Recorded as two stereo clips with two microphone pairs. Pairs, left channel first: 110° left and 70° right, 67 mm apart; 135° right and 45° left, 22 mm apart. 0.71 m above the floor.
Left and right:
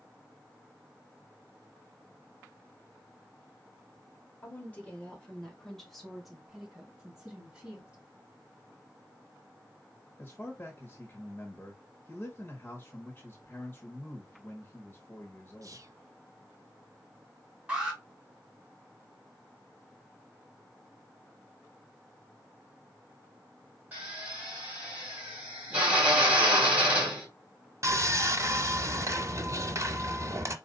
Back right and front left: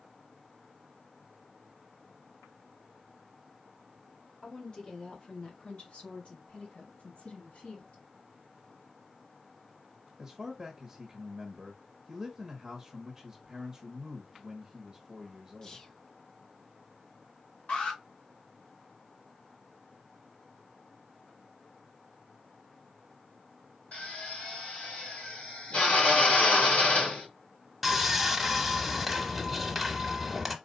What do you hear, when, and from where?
4.4 s a woman speaking: 170° left, 2 m; by 8.0 s 145° right, 3.5 m
10.2 s a man speaking: 105° left, 1.1 m
15.6 s whispering: 75° right, 0.7 m
17.7 s an alarm: 145° right, 2.5 m
23.9 s a drill: 140° right, 3.5 m
27.8 s sawing: 40° right, 0.8 m